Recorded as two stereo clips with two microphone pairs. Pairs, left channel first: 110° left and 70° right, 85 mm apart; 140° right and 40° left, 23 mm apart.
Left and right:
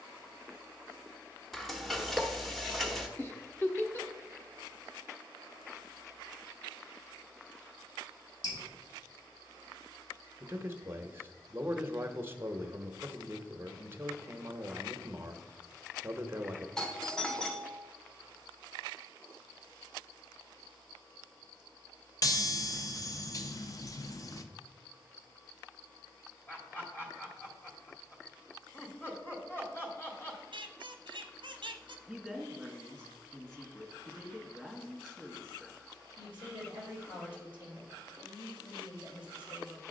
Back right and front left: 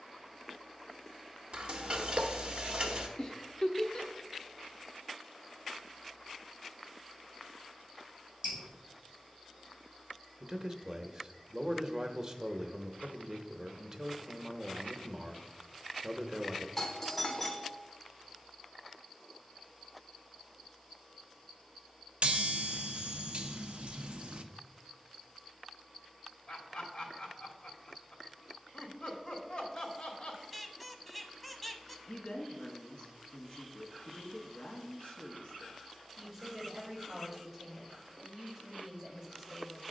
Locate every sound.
1.5 s frying: 15° left, 0.8 m
3.2 s a giggle: 170° left, 0.8 m
8.4 s dripping: 80° left, 3 m
10.4 s a man speaking: 15° right, 0.8 m
16.8 s a doorbell: straight behind, 0.9 m
22.2 s a chime: 60° left, 0.5 m
26.5 s laughter: 170° left, 2.0 m
30.5 s a squeak: 50° right, 0.6 m
32.1 s a woman speaking: 165° right, 1.8 m
36.2 s a woman speaking: 110° left, 3.5 m